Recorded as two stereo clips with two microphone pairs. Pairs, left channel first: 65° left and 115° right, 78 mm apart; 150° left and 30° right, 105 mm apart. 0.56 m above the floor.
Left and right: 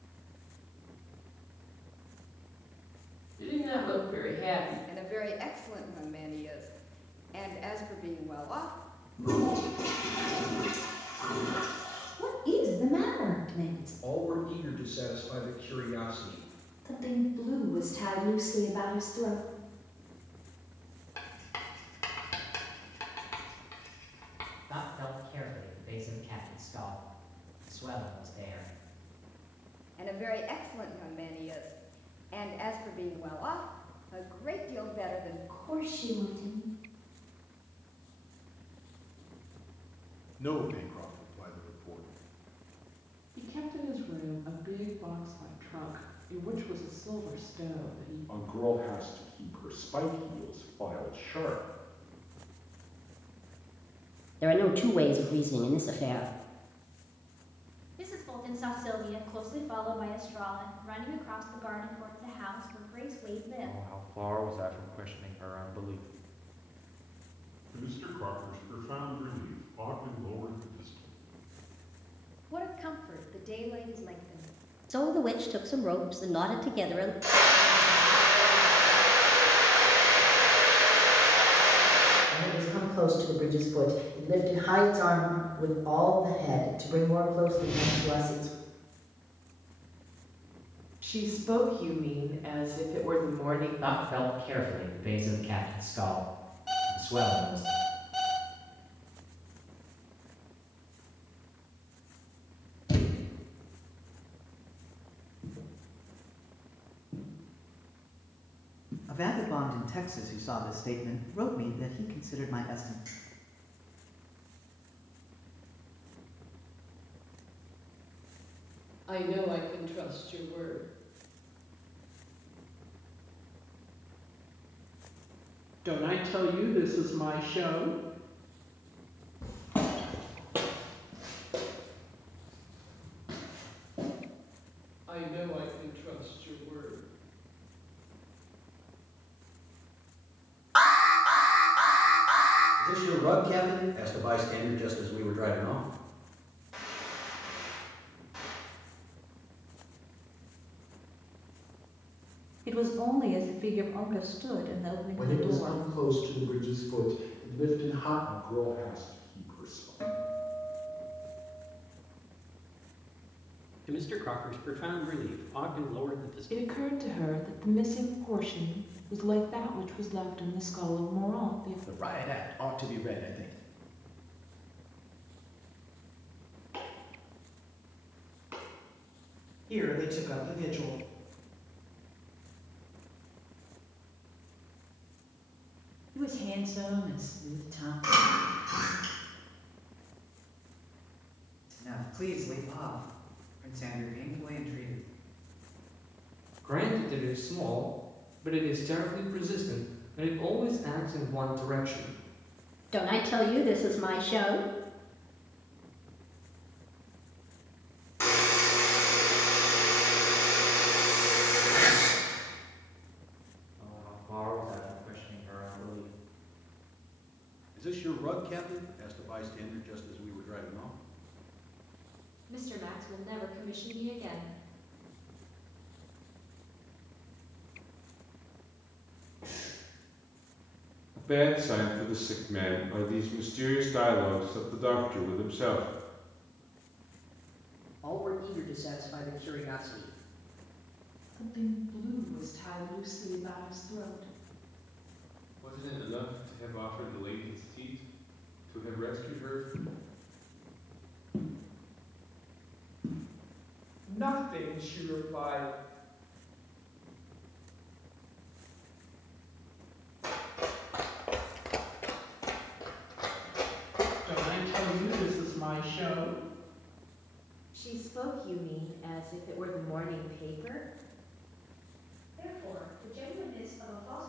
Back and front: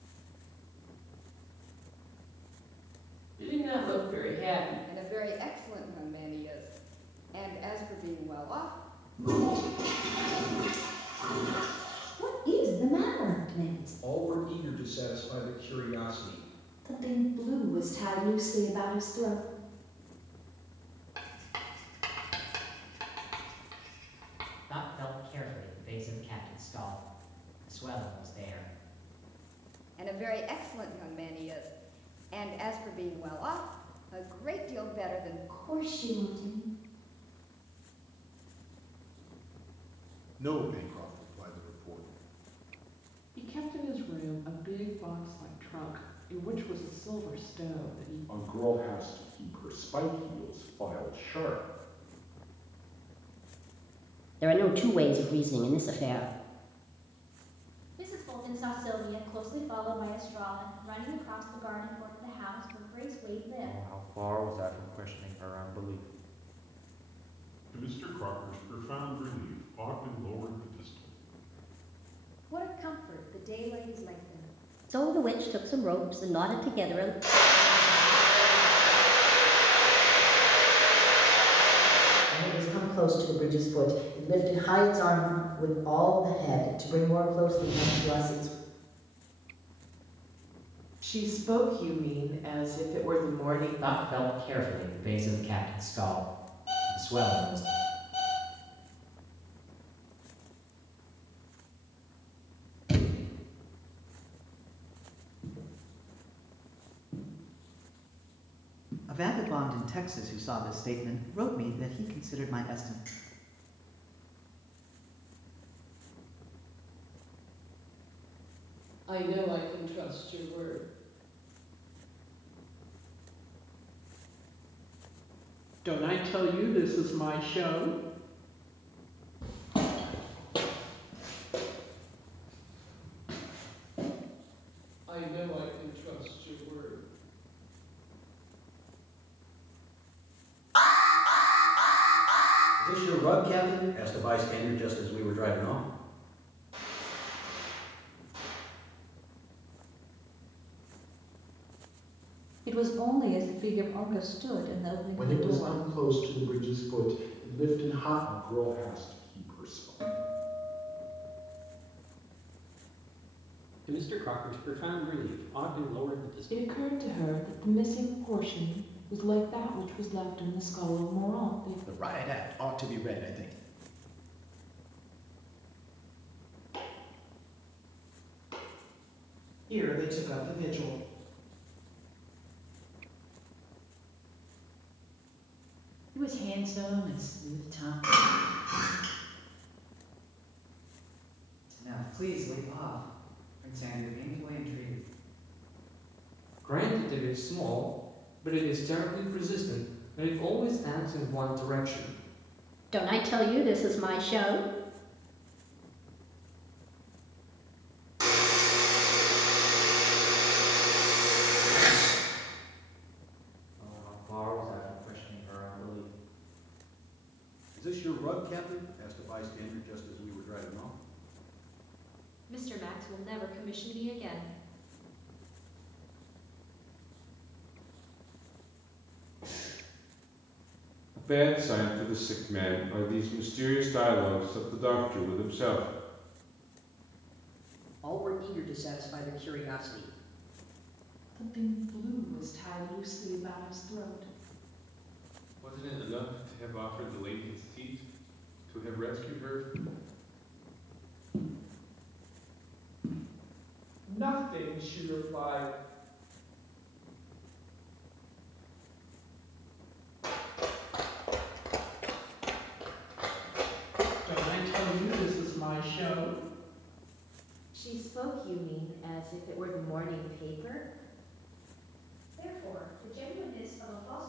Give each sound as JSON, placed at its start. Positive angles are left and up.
{"t": 3.4, "sound": "a woman speaking", "azimuth_deg": 35, "distance_m": 3.0}
{"t": 4.9, "sound": "a woman speaking", "azimuth_deg": -25, "distance_m": 0.8}
{"t": 9.2, "sound": "a toilet flushing", "azimuth_deg": 10, "distance_m": 1.9}
{"t": 12.2, "sound": "a woman speaking", "azimuth_deg": 140, "distance_m": 1.5}
{"t": 14.0, "sound": "a man speaking", "azimuth_deg": 130, "distance_m": 1.7}
{"t": 16.9, "sound": "a woman speaking", "azimuth_deg": 20, "distance_m": 3.0}
{"t": 21.2, "sound": "writing", "azimuth_deg": 20, "distance_m": 0.9}
{"t": 24.7, "sound": "a man speaking", "azimuth_deg": -130, "distance_m": 2.0}
{"t": 30.0, "sound": "a woman speaking", "azimuth_deg": 40, "distance_m": 0.6}
{"t": 35.5, "sound": "a woman speaking", "azimuth_deg": -70, "distance_m": 2.5}
{"t": 40.4, "sound": "a man speaking", "azimuth_deg": 15, "distance_m": 0.8}
{"t": 43.4, "sound": "a woman speaking", "azimuth_deg": -140, "distance_m": 1.0}
{"t": 48.3, "sound": "a man speaking", "azimuth_deg": 105, "distance_m": 1.3}
{"t": 54.4, "sound": "a woman speaking", "azimuth_deg": 90, "distance_m": 0.7}
{"t": 58.0, "sound": "a woman speaking", "azimuth_deg": -45, "distance_m": 1.1}
{"t": 63.6, "sound": "a man speaking", "azimuth_deg": -55, "distance_m": 0.6}
{"t": 67.7, "sound": "a man speaking", "azimuth_deg": -135, "distance_m": 1.7}
{"t": 72.5, "sound": "a woman speaking", "azimuth_deg": 130, "distance_m": 0.8}
{"t": 74.9, "sound": "a woman speaking", "azimuth_deg": -40, "distance_m": 0.6}
{"t": 77.2, "sound": "a scream", "azimuth_deg": -160, "distance_m": 2.0}
{"t": 82.3, "sound": "a man speaking", "azimuth_deg": -165, "distance_m": 1.7}
{"t": 87.5, "sound": "a whoosh", "azimuth_deg": 140, "distance_m": 1.4}
{"t": 91.0, "sound": "a woman speaking", "azimuth_deg": -70, "distance_m": 1.1}
{"t": 93.8, "sound": "a man speaking", "azimuth_deg": -65, "distance_m": 1.1}
{"t": 96.7, "sound": "an alarm clock", "azimuth_deg": 150, "distance_m": 0.6}
{"t": 102.9, "sound": "a thud", "azimuth_deg": 55, "distance_m": 1.0}
{"t": 105.4, "sound": "footsteps", "azimuth_deg": -150, "distance_m": 3.0}
{"t": 109.1, "sound": "a man speaking", "azimuth_deg": 40, "distance_m": 0.7}
{"t": 113.0, "sound": "a finger snap", "azimuth_deg": -140, "distance_m": 3.0}
{"t": 119.1, "sound": "a woman speaking", "azimuth_deg": -15, "distance_m": 2.5}
{"t": 125.8, "sound": "a woman speaking", "azimuth_deg": -140, "distance_m": 0.7}
{"t": 129.4, "sound": "footsteps", "azimuth_deg": 105, "distance_m": 1.2}
{"t": 135.1, "sound": "a woman speaking", "azimuth_deg": -60, "distance_m": 2.0}
{"t": 140.8, "sound": "an alarm", "azimuth_deg": 160, "distance_m": 1.1}
{"t": 142.8, "sound": "a man speaking", "azimuth_deg": -145, "distance_m": 1.9}
{"t": 146.7, "sound": "a gunshot", "azimuth_deg": -35, "distance_m": 2.0}
{"t": 152.7, "sound": "a woman speaking", "azimuth_deg": -65, "distance_m": 0.9}
{"t": 155.2, "sound": "a man speaking", "azimuth_deg": 50, "distance_m": 3.0}
{"t": 158.2, "sound": "a man speaking", "azimuth_deg": 50, "distance_m": 2.0}
{"t": 160.0, "sound": "a guitar", "azimuth_deg": 15, "distance_m": 0.9}
{"t": 163.9, "sound": "a man speaking", "azimuth_deg": -20, "distance_m": 1.0}
{"t": 166.5, "sound": "a woman speaking", "azimuth_deg": 140, "distance_m": 1.0}
{"t": 171.9, "sound": "a man speaking", "azimuth_deg": 65, "distance_m": 0.8}
{"t": 176.7, "sound": "chopping", "azimuth_deg": -175, "distance_m": 3.0}
{"t": 179.7, "sound": "a man speaking", "azimuth_deg": -30, "distance_m": 1.9}
{"t": 186.2, "sound": "a woman speaking", "azimuth_deg": -85, "distance_m": 0.9}
{"t": 188.0, "sound": "chewing", "azimuth_deg": -140, "distance_m": 2.5}
{"t": 191.7, "sound": "a man speaking", "azimuth_deg": -20, "distance_m": 2.0}
{"t": 196.6, "sound": "a man speaking", "azimuth_deg": -170, "distance_m": 1.7}
{"t": 202.9, "sound": "a woman speaking", "azimuth_deg": 40, "distance_m": 0.7}
{"t": 208.2, "sound": "a buzzer", "azimuth_deg": 15, "distance_m": 1.3}
{"t": 213.8, "sound": "a man speaking", "azimuth_deg": -165, "distance_m": 3.0}
{"t": 217.8, "sound": "a man speaking", "azimuth_deg": 135, "distance_m": 0.9}
{"t": 222.5, "sound": "a woman speaking", "azimuth_deg": -130, "distance_m": 1.1}
{"t": 229.4, "sound": "breathing", "azimuth_deg": -80, "distance_m": 2.0}
{"t": 231.2, "sound": "a man speaking", "azimuth_deg": -65, "distance_m": 0.8}
{"t": 238.0, "sound": "a man speaking", "azimuth_deg": 65, "distance_m": 1.0}
{"t": 241.3, "sound": "a woman speaking", "azimuth_deg": 60, "distance_m": 3.0}
{"t": 245.6, "sound": "a man speaking", "azimuth_deg": 45, "distance_m": 1.8}
{"t": 249.7, "sound": "footsteps", "azimuth_deg": -20, "distance_m": 2.5}
{"t": 254.1, "sound": "a woman speaking", "azimuth_deg": -35, "distance_m": 2.5}
{"t": 260.2, "sound": "running footsteps", "azimuth_deg": -160, "distance_m": 1.5}
{"t": 264.3, "sound": "a woman speaking", "azimuth_deg": -175, "distance_m": 3.0}
{"t": 267.7, "sound": "a woman speaking", "azimuth_deg": 110, "distance_m": 1.0}
{"t": 272.4, "sound": "a woman speaking", "azimuth_deg": -175, "distance_m": 3.0}